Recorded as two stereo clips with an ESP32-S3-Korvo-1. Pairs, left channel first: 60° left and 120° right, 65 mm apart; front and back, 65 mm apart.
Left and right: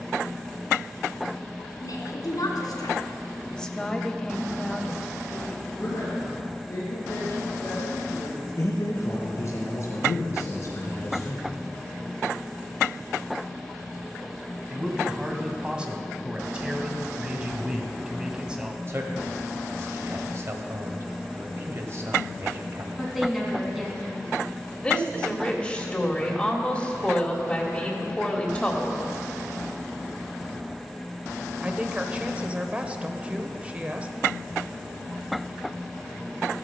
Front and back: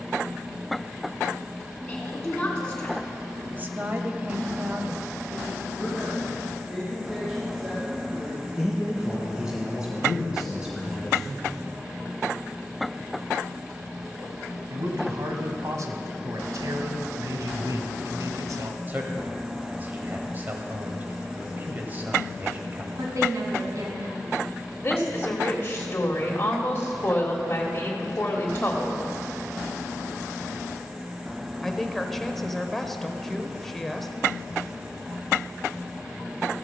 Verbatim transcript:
Nay, do not disturb. The sky became cloudy. In your phone, these animals are moving space for catastrophe. It would be hardly possible for a terrible raging wind to make itself. Certainly. Yeah, self-knowledge would be a good sign of raging coming. But they never again. This is a rich story, almost spoiled by being poorly told. I think our chances are best, don't you? She asked.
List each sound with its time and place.
1.8 s a woman speaking: 75° left, 2.5 m
3.5 s a woman speaking: 135° left, 1.4 m
5.8 s a woman speaking: 105° left, 6.5 m
8.6 s a man speaking: 100° left, 3 m
14.7 s a man speaking: 165° left, 2 m
18.9 s a man speaking: 135° right, 2 m
23.0 s a woman speaking: 150° left, 3.5 m
24.8 s a woman speaking: straight ahead, 1.7 m
31.6 s a woman speaking: 80° right, 1.1 m